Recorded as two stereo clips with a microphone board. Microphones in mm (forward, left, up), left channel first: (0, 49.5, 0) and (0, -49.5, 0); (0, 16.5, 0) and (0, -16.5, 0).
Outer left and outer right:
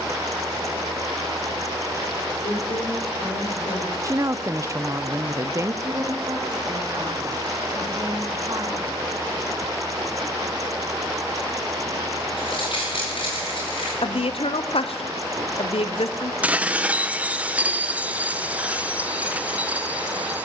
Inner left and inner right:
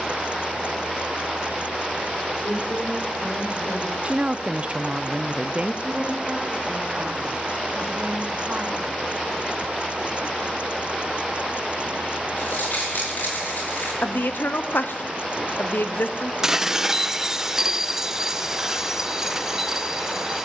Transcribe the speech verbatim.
Do you know if the Mister Marlin had a date? Of the eternal question of the existence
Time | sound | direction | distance
2.4 | a woman speaking | 85° left | 7 m
4.0 | a woman speaking | 35° right (ahead or behind) | 0.6 m
5.8 | a woman speaking | 55° right (ahead or behind) | 3.5 m
12.4 | crumpling | 65° left (ahead or behind) | 8 m
14.0 | a woman speaking | 75° left (ahead or behind) | 0.9 m
16.4 | dishes clattering | 15° right (ahead or behind) | 0.5 m